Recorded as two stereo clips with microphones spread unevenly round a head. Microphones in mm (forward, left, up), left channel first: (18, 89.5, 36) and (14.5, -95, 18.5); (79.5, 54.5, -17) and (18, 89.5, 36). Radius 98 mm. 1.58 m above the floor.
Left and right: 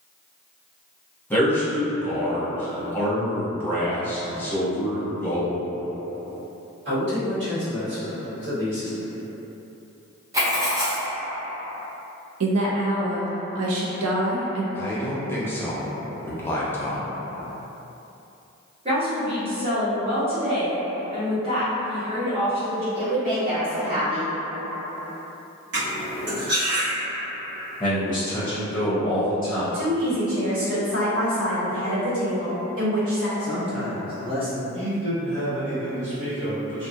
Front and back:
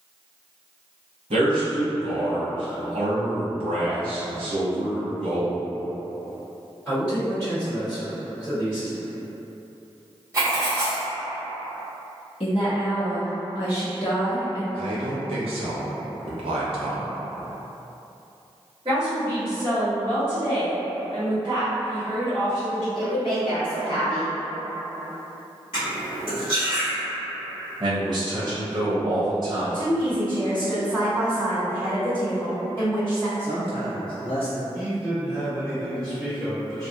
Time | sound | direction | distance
1.3 | a man speaking | 170° left | 0.9 m
6.8 | a man speaking | 115° right | 1.6 m
10.3 | writing | 165° right | 0.7 m
12.4 | a woman speaking | 80° right | 0.6 m
14.7 | a man speaking | 170° left | 0.6 m
18.9 | a woman speaking | 150° right | 1.2 m
22.9 | a woman speaking | 35° right | 1.2 m
25.7 | cutlery clinking | 105° right | 1.2 m
27.8 | a man speaking | 170° left | 0.6 m
29.7 | a woman speaking | 115° right | 1.7 m
33.4 | a man speaking | 30° right | 1.2 m
34.7 | a man speaking | 115° right | 1.7 m